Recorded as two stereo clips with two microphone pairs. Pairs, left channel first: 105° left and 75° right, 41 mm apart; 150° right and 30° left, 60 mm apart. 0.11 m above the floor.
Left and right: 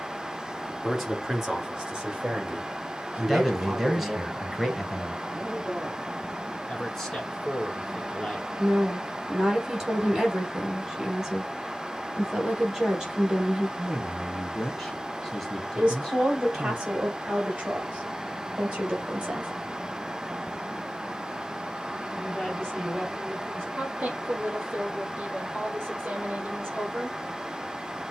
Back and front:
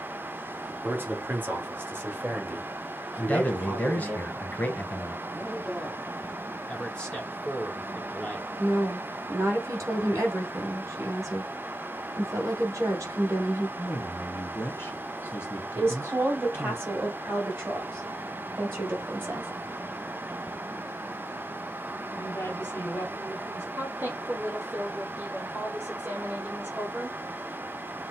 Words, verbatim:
Over to the Prince office to see Ferrenby. Undoubtedly, there is here a great epilogue. Everett stepped forward and took the light. No, not if you told him everything, she answered. He felt like a judge condemning him. Oh, judge, says the It is called the Castle of Albatross, answered the princess. I'm glad to see you up here. How thankful little Phil will be when all this examining is over.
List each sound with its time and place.
0.8 s a man speaking: 10° left, 1.4 m; by 4.2 s 25° right, 2.5 m
3.2 s a man speaking: 165° right, 1.2 m
5.3 s a man speaking: 10° left, 2.5 m
6.7 s a man speaking: 165° left, 1.2 m
8.6 s a woman speaking: straight ahead, 3 m
13.8 s a man speaking: 175° left, 2.5 m
15.8 s a woman speaking: 15° right, 2.5 m
22.2 s a woman speaking: 160° left, 2 m
23.8 s a woman speaking: 25° right, 4 m